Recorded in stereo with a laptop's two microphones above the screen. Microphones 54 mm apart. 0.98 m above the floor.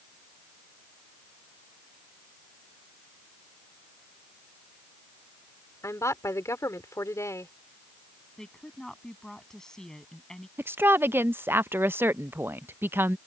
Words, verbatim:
I'm bought by the government for today. They could not be brought to see it in any... Extravagance, after a certain point, becomes...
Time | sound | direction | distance
5.8 | a woman speaking | 70° left (ahead or behind) | ?
8.4 | a woman speaking | 10° left (ahead or behind) | ?
10.6 | a woman speaking | 45° right (ahead or behind) | ?